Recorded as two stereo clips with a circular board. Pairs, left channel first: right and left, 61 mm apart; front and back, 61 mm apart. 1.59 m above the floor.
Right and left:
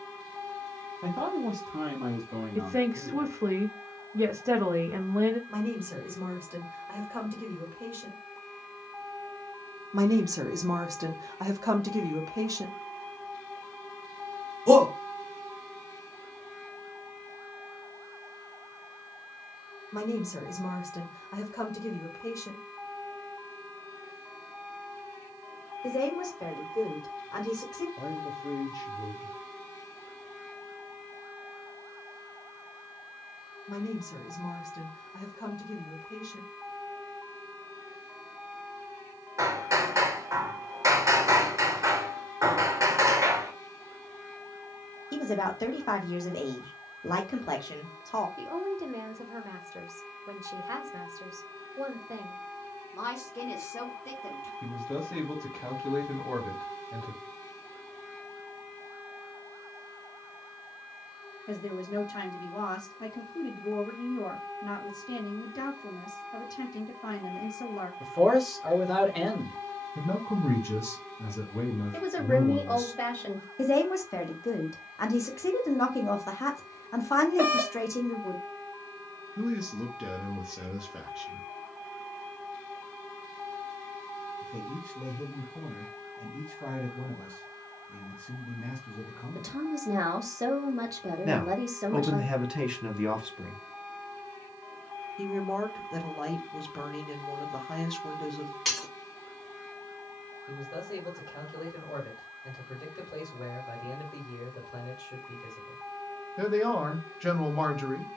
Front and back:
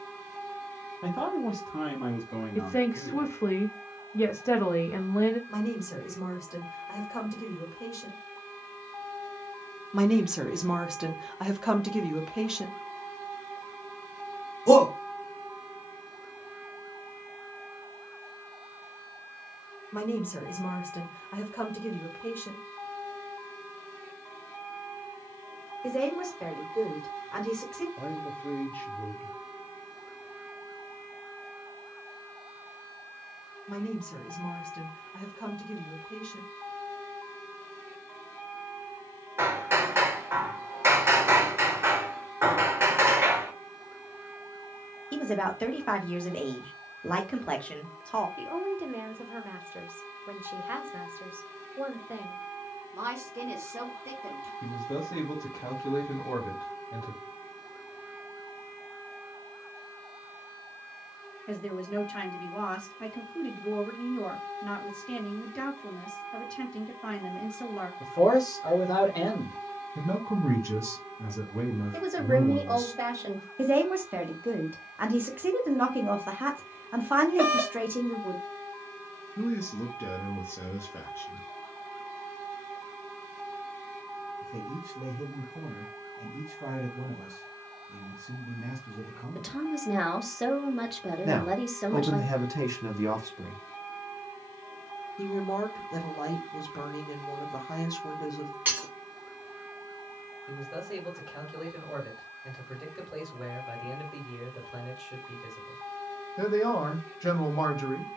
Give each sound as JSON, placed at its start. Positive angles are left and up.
{"t": 1.0, "sound": "a man speaking", "azimuth_deg": 120, "distance_m": 0.6}
{"t": 2.5, "sound": "a woman speaking", "azimuth_deg": 45, "distance_m": 0.6}
{"t": 5.5, "sound": "a woman speaking", "azimuth_deg": 35, "distance_m": 1.1}
{"t": 9.9, "sound": "a woman speaking", "azimuth_deg": 100, "distance_m": 0.6}
{"t": 14.7, "sound": "a shout", "azimuth_deg": 40, "distance_m": 1.1}
{"t": 19.9, "sound": "a woman speaking", "azimuth_deg": -55, "distance_m": 0.9}
{"t": 25.8, "sound": "a woman speaking", "azimuth_deg": -80, "distance_m": 1.2}
{"t": 28.0, "sound": "a man speaking", "azimuth_deg": -65, "distance_m": 1.0}
{"t": 33.7, "sound": "a woman speaking", "azimuth_deg": -75, "distance_m": 1.3}
{"t": 39.4, "sound": "hammering", "azimuth_deg": 130, "distance_m": 0.6}
{"t": 45.1, "sound": "a woman speaking", "azimuth_deg": -70, "distance_m": 0.7}
{"t": 48.4, "sound": "a woman speaking", "azimuth_deg": 125, "distance_m": 0.6}
{"t": 52.9, "sound": "a woman speaking", "azimuth_deg": -135, "distance_m": 0.9}
{"t": 54.6, "sound": "a man speaking", "azimuth_deg": 0, "distance_m": 1.0}
{"t": 61.5, "sound": "a woman speaking", "azimuth_deg": -75, "distance_m": 0.8}
{"t": 68.0, "sound": "a man speaking", "azimuth_deg": 5, "distance_m": 0.8}
{"t": 70.0, "sound": "a man speaking", "azimuth_deg": -140, "distance_m": 1.4}
{"t": 71.9, "sound": "a woman speaking", "azimuth_deg": -145, "distance_m": 1.1}
{"t": 73.6, "sound": "a woman speaking", "azimuth_deg": -125, "distance_m": 0.7}
{"t": 77.4, "sound": "a doorbell", "azimuth_deg": 130, "distance_m": 0.9}
{"t": 79.4, "sound": "a man speaking", "azimuth_deg": 15, "distance_m": 0.6}
{"t": 84.4, "sound": "a man speaking", "azimuth_deg": -140, "distance_m": 1.4}
{"t": 89.3, "sound": "a woman speaking", "azimuth_deg": 90, "distance_m": 0.8}
{"t": 91.2, "sound": "a man speaking", "azimuth_deg": 165, "distance_m": 0.8}
{"t": 95.2, "sound": "a woman speaking", "azimuth_deg": -5, "distance_m": 0.7}
{"t": 98.7, "sound": "breaking glass", "azimuth_deg": -175, "distance_m": 0.8}
{"t": 100.5, "sound": "a man speaking", "azimuth_deg": -90, "distance_m": 1.3}
{"t": 106.4, "sound": "a man speaking", "azimuth_deg": -5, "distance_m": 0.9}